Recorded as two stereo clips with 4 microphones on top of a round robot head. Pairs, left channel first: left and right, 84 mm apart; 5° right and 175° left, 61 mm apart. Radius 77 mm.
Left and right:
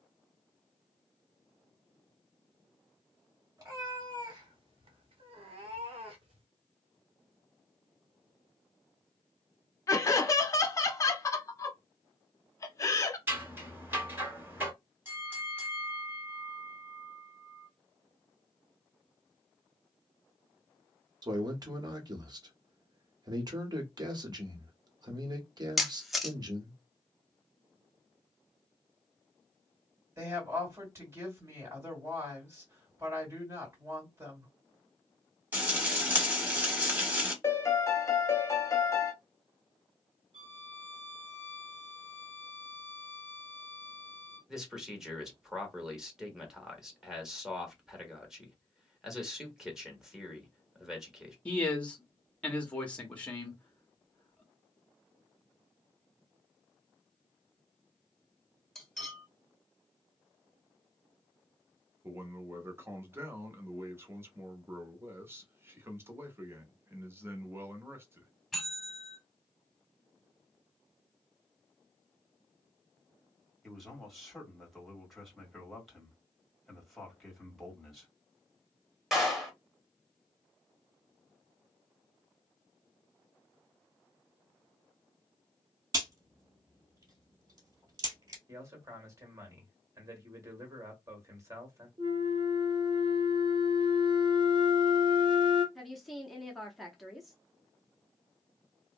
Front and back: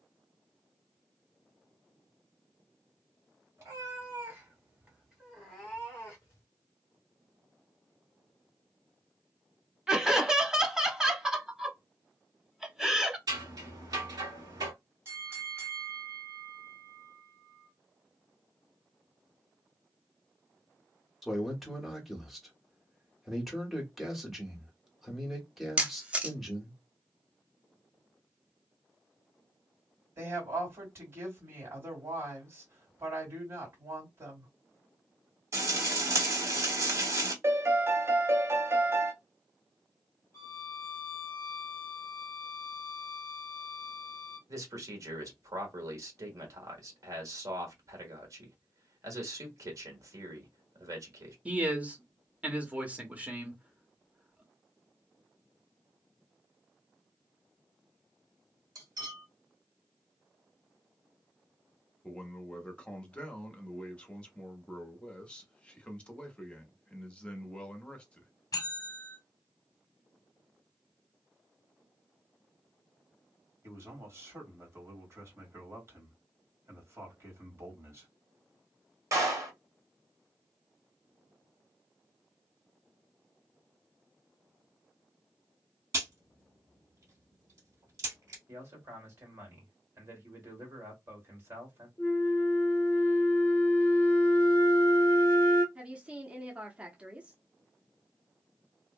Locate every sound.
3.6 s a cat meowing: 140° right, 1.4 m; by 6.5 s 60° right, 1.0 m
9.9 s laughter: 100° left, 0.9 m
13.3 s scissors: 155° right, 1.5 m
15.1 s a bell: 150° right, 2 m
21.2 s a man speaking: 100° right, 1.1 m
25.8 s a camera shutter: 175° right, 0.9 m
30.2 s a woman speaking: 140° right, 2 m
35.5 s frying: 155° right, 2 m
37.4 s a piano: 135° left, 0.8 m
40.3 s a violin: 60° right, 1.0 m
44.5 s a man speaking: 170° right, 1.4 m
51.5 s a man speaking: 145° left, 0.8 m
58.8 s cutlery clinking: 175° left, 1.7 m
62.0 s a man speaking: 60° right, 0.9 m
68.5 s a bell: 5° left, 0.6 m
73.6 s a man speaking: straight behind, 1.9 m
79.1 s a clap: 175° right, 1.9 m
85.9 s a crack: 140° right, 1.9 m
88.5 s a man speaking: 140° right, 1.7 m
92.0 s a flute: 65° right, 0.6 m
95.8 s a woman speaking: straight behind, 0.9 m